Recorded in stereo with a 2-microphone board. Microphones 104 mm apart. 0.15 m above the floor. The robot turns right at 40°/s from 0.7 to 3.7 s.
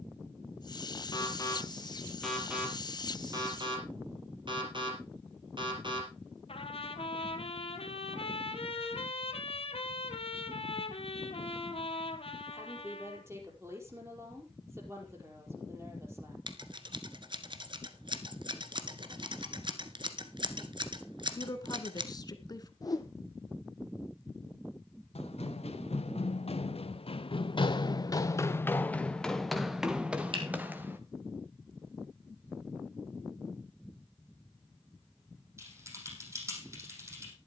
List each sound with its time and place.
1.1 s an alarm: 45° left (ahead or behind), 3.5 m; by 6.1 s 50° right (ahead or behind), 3.5 m
6.5 s a trumpet: 65° left (ahead or behind), 1.8 m
12.5 s a woman speaking: 25° right (ahead or behind), 5 m
16.5 s scissors: 50° right (ahead or behind), 1.3 m
21.4 s a woman speaking: 40° left (ahead or behind), 1.6 m
22.8 s a whoosh: 35° left (ahead or behind), 1.4 m
25.1 s running footsteps: 85° left, 1.9 m; by 31.0 s 20° right (ahead or behind), 1.9 m
30.3 s a finger snap: 55° right (ahead or behind), 4 m
35.6 s typing on a keyboard: 25° right (ahead or behind), 5 m